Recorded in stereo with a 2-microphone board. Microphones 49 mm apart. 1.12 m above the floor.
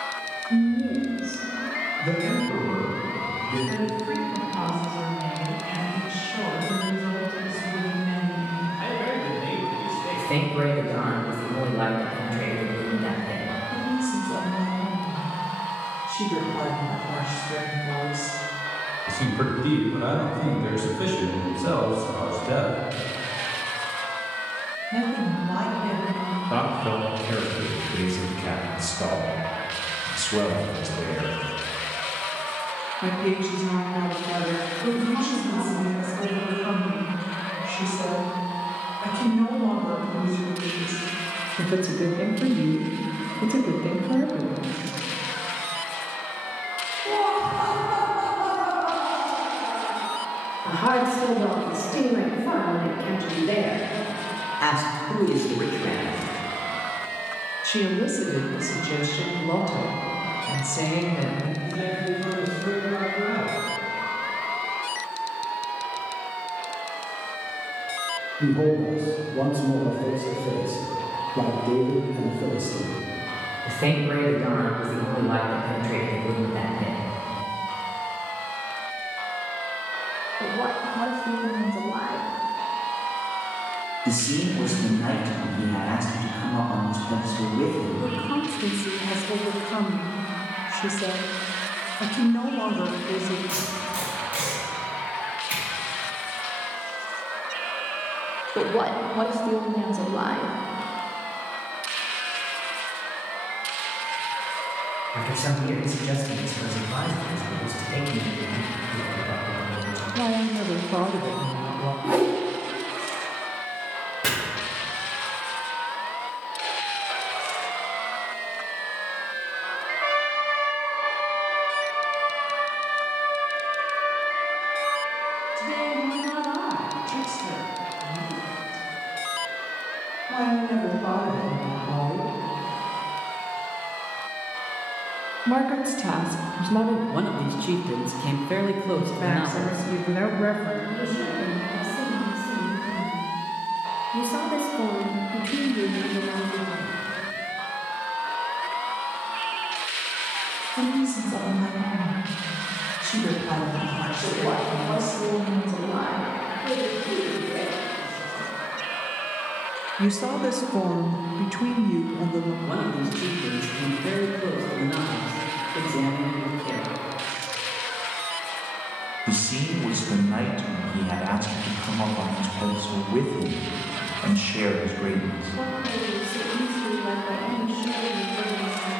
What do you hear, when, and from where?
0.5 s a woman speaking: 60° right (ahead or behind), 0.5 m
2.0 s a man speaking: 30° right (ahead or behind), 2.5 m
3.7 s a woman speaking: 25° right (ahead or behind), 2.5 m
8.8 s a man speaking: 25° left (ahead or behind), 1.7 m
10.1 s a man speaking: 35° right (ahead or behind), 2 m
13.7 s a woman speaking: 70° left (ahead or behind), 1.4 m
19.1 s a man speaking: 80° right, 1.4 m
24.9 s a woman speaking: 65° right (ahead or behind), 1.2 m
26.5 s a man speaking: centre (ahead or behind), 1.1 m
33.0 s a woman speaking: 30° right (ahead or behind), 1.5 m
34.8 s a woman speaking: 55° right (ahead or behind), 2 m
41.6 s a woman speaking: 35° right (ahead or behind), 0.8 m
47.0 s laughter: 65° right (ahead or behind), 1.4 m
50.6 s a woman speaking: 75° left (ahead or behind), 1.3 m
54.6 s a man speaking: 65° left (ahead or behind), 1.3 m
57.6 s a woman speaking: 85° left, 1.0 m
61.6 s a man speaking: 60° right (ahead or behind), 2.5 m
68.4 s a man speaking: 40° right (ahead or behind), 1.5 m
73.7 s a man speaking: 75° right (ahead or behind), 1.2 m
80.4 s a woman speaking: 60° right (ahead or behind), 0.6 m
84.0 s a man speaking: 70° left (ahead or behind), 2.0 m
88.0 s a woman speaking: 70° left (ahead or behind), 0.5 m
93.5 s tape being pulled: 30° right (ahead or behind), 2.0 m
98.5 s a woman speaking: 10° left (ahead or behind), 0.7 m
105.1 s a man speaking: 60° left (ahead or behind), 1.5 m
110.2 s a woman speaking: 40° right (ahead or behind), 0.5 m
112.0 s a whoosh: 40° right (ahead or behind), 0.9 m
114.2 s chopping: 5° left (ahead or behind), 1.7 m
120.0 s a trumpet: 40° right (ahead or behind), 2.5 m
125.5 s a woman speaking: 70° right (ahead or behind), 0.8 m
130.3 s a woman speaking: 70° left (ahead or behind), 2 m
135.5 s a woman speaking: 25° right (ahead or behind), 0.6 m
137.1 s a man speaking: 35° right (ahead or behind), 0.6 m
138.9 s a woman speaking: 35° left (ahead or behind), 0.6 m
140.9 s a woman speaking: 50° left (ahead or behind), 1.6 m
144.1 s a woman speaking: 40° left (ahead or behind), 0.7 m
150.8 s a woman speaking: 20° right (ahead or behind), 1.4 m
154.2 s a woman speaking: 65° right (ahead or behind), 1.3 m
156.6 s a woman speaking: 55° right (ahead or behind), 2.5 m
160.0 s a woman speaking: 10° right (ahead or behind), 0.5 m
162.6 s a man speaking: 25° right (ahead or behind), 1.6 m
169.3 s a man speaking: 35° right (ahead or behind), 0.8 m
175.6 s a woman speaking: 35° left (ahead or behind), 1.2 m